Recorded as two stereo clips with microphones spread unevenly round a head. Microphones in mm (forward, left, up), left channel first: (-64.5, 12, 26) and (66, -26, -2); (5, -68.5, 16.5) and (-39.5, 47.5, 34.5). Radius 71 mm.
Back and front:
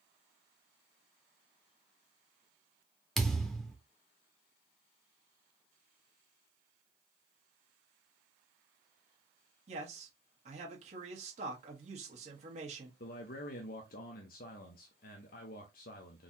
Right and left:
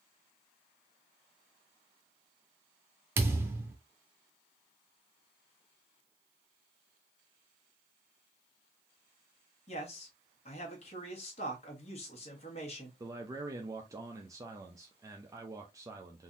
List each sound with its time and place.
3.2 s a thud: 110° left, 0.5 m
9.7 s a man speaking: 40° right, 1.5 m
13.0 s a man speaking: 175° left, 0.6 m